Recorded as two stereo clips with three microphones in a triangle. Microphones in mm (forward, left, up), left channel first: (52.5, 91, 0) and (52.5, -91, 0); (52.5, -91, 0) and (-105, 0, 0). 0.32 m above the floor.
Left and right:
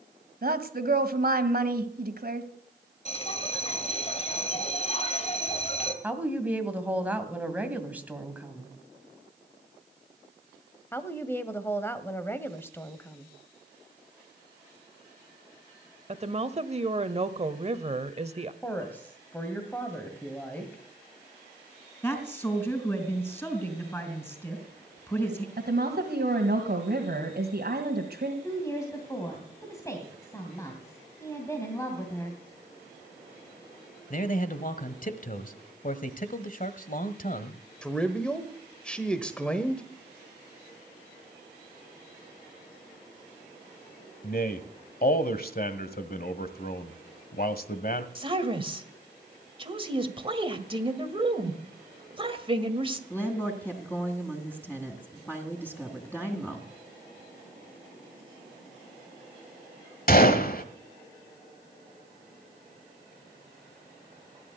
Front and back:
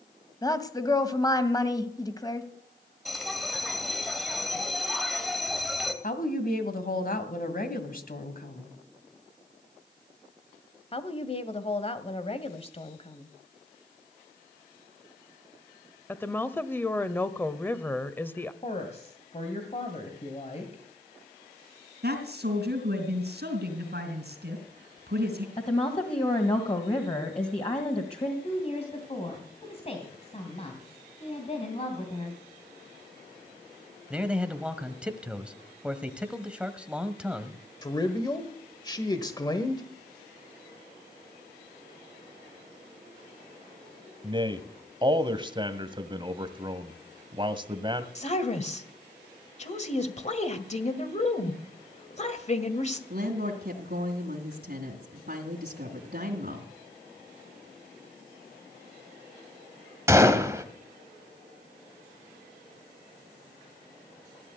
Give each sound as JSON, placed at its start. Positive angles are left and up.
{"t": 0.4, "sound": "a woman speaking", "azimuth_deg": -95, "distance_m": 1.7}
{"t": 3.0, "sound": "a bell", "azimuth_deg": 60, "distance_m": 1.9}
{"t": 6.0, "sound": "a woman speaking", "azimuth_deg": -10, "distance_m": 2.0}
{"t": 10.9, "sound": "a woman speaking", "azimuth_deg": 15, "distance_m": 1.4}
{"t": 16.1, "sound": "a woman speaking", "azimuth_deg": -105, "distance_m": 1.0}
{"t": 18.6, "sound": "a woman speaking", "azimuth_deg": 10, "distance_m": 2.0}
{"t": 22.0, "sound": "a woman speaking", "azimuth_deg": 165, "distance_m": 3.5}
{"t": 25.6, "sound": "a woman speaking", "azimuth_deg": -85, "distance_m": 1.8}
{"t": 28.4, "sound": "a woman speaking", "azimuth_deg": 20, "distance_m": 2.5}
{"t": 34.1, "sound": "a man speaking", "azimuth_deg": 70, "distance_m": 1.3}
{"t": 37.8, "sound": "a man speaking", "azimuth_deg": 10, "distance_m": 1.1}
{"t": 44.2, "sound": "a man speaking", "azimuth_deg": 95, "distance_m": 1.4}
{"t": 48.1, "sound": "a woman speaking", "azimuth_deg": -50, "distance_m": 1.8}
{"t": 53.1, "sound": "a woman speaking", "azimuth_deg": 170, "distance_m": 2.5}
{"t": 60.1, "sound": "a gunshot", "azimuth_deg": 80, "distance_m": 1.4}